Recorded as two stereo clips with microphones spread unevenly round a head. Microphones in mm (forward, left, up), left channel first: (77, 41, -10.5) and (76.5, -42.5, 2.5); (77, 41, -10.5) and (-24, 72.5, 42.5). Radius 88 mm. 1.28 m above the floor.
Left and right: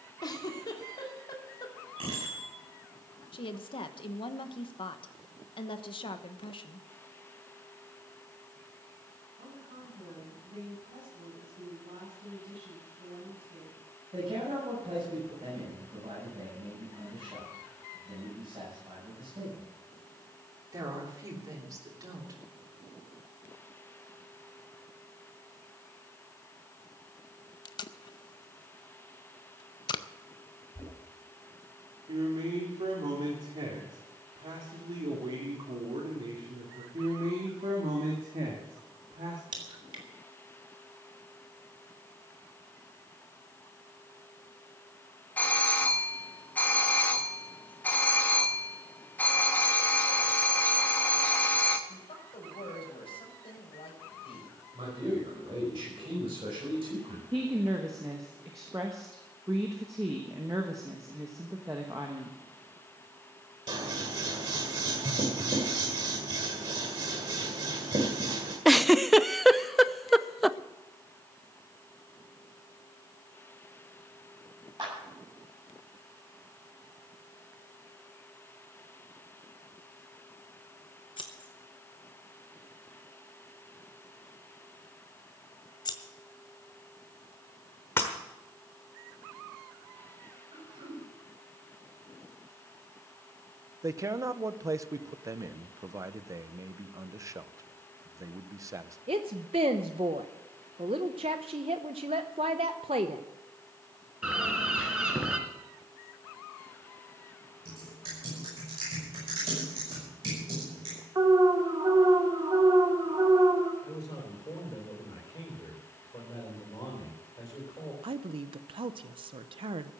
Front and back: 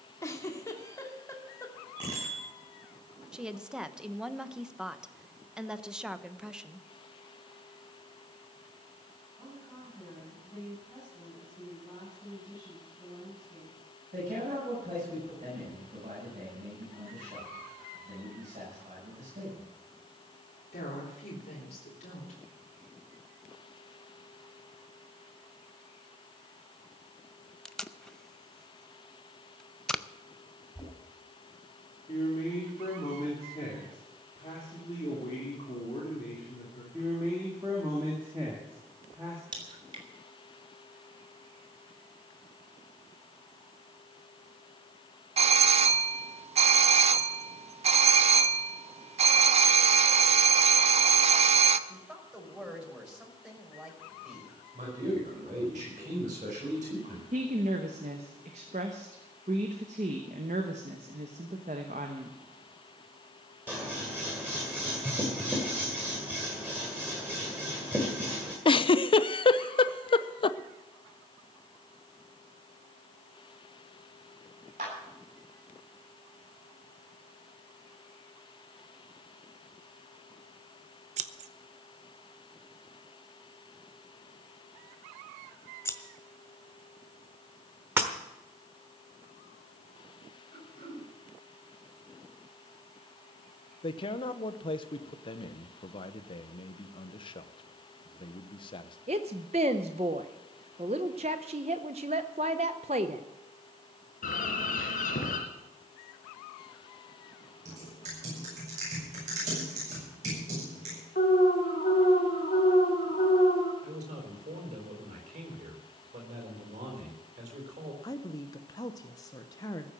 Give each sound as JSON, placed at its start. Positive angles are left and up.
{"t": 0.2, "sound": "a giggle", "azimuth_deg": 50, "distance_m": 2.0}
{"t": 2.0, "sound": "a bicycle bell", "azimuth_deg": -130, "distance_m": 6.5}
{"t": 3.3, "sound": "a woman speaking", "azimuth_deg": 75, "distance_m": 1.1}
{"t": 9.4, "sound": "a woman speaking", "azimuth_deg": -130, "distance_m": 8.5}
{"t": 14.1, "sound": "a man speaking", "azimuth_deg": -150, "distance_m": 8.0}
{"t": 20.7, "sound": "a woman speaking", "azimuth_deg": -50, "distance_m": 3.5}
{"t": 27.6, "sound": "tape being pulled", "azimuth_deg": 100, "distance_m": 0.5}
{"t": 30.8, "sound": "knocking", "azimuth_deg": 80, "distance_m": 6.0}
{"t": 32.1, "sound": "a man speaking", "azimuth_deg": -80, "distance_m": 3.5}
{"t": 36.9, "sound": "a man speaking", "azimuth_deg": -120, "distance_m": 2.0}
{"t": 39.5, "sound": "a crack", "azimuth_deg": -145, "distance_m": 1.4}
{"t": 45.4, "sound": "a doorbell", "azimuth_deg": 135, "distance_m": 0.7}
{"t": 51.9, "sound": "a man speaking", "azimuth_deg": 85, "distance_m": 5.0}
{"t": 54.7, "sound": "a man speaking", "azimuth_deg": -150, "distance_m": 5.5}
{"t": 57.3, "sound": "a woman speaking", "azimuth_deg": -160, "distance_m": 1.0}
{"t": 63.7, "sound": "scissors", "azimuth_deg": -130, "distance_m": 2.0}
{"t": 68.7, "sound": "a giggle", "azimuth_deg": 0, "distance_m": 0.6}
{"t": 74.8, "sound": "a clap", "azimuth_deg": -160, "distance_m": 8.0}
{"t": 81.2, "sound": "scissors", "azimuth_deg": 155, "distance_m": 0.6}
{"t": 85.8, "sound": "scissors", "azimuth_deg": 65, "distance_m": 1.6}
{"t": 88.0, "sound": "breaking glass", "azimuth_deg": 160, "distance_m": 1.2}
{"t": 90.5, "sound": "throat clearing", "azimuth_deg": -95, "distance_m": 5.0}
{"t": 93.8, "sound": "a man speaking", "azimuth_deg": -35, "distance_m": 0.9}
{"t": 99.1, "sound": "a woman speaking", "azimuth_deg": -145, "distance_m": 0.7}
{"t": 104.2, "sound": "a bird", "azimuth_deg": -15, "distance_m": 2.5}
{"t": 107.7, "sound": "typing on a keyboard", "azimuth_deg": -145, "distance_m": 6.0}
{"t": 111.2, "sound": "an alarm", "azimuth_deg": -55, "distance_m": 2.5}
{"t": 113.8, "sound": "a man speaking", "azimuth_deg": 160, "distance_m": 4.0}
{"t": 118.0, "sound": "a woman speaking", "azimuth_deg": -70, "distance_m": 0.7}